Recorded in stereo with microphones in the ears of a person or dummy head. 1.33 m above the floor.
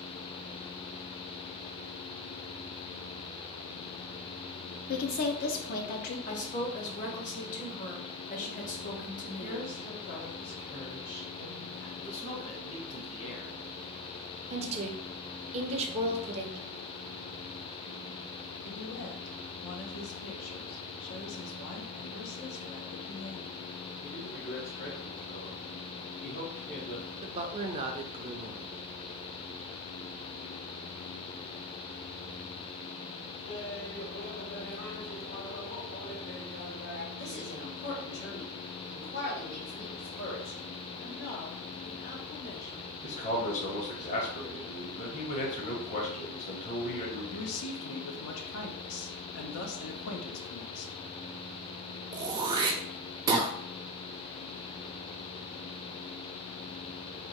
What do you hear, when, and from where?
4.9 s a woman speaking: 50° left (ahead or behind), 0.8 m
6.3 s a woman speaking: 40° left (ahead or behind), 1.2 m
9.4 s a woman speaking: 65° left (ahead or behind), 1.6 m
12.0 s a man speaking: 30° left (ahead or behind), 1.4 m
14.5 s a woman speaking: 35° right (ahead or behind), 0.6 m
18.6 s a woman speaking: 80° left, 1.1 m
24.0 s a man speaking: 65° left (ahead or behind), 1.3 m
27.2 s a woman speaking: 30° right (ahead or behind), 0.5 m
33.4 s laughter: 85° left, 2 m
37.2 s a woman speaking: 65° left (ahead or behind), 2.5 m
41.0 s a woman speaking: 55° left (ahead or behind), 1.5 m
43.0 s a man speaking: 40° left (ahead or behind), 1.4 m
47.3 s a man speaking: 80° left, 1.0 m
52.1 s throat clearing: 25° right (ahead or behind), 0.5 m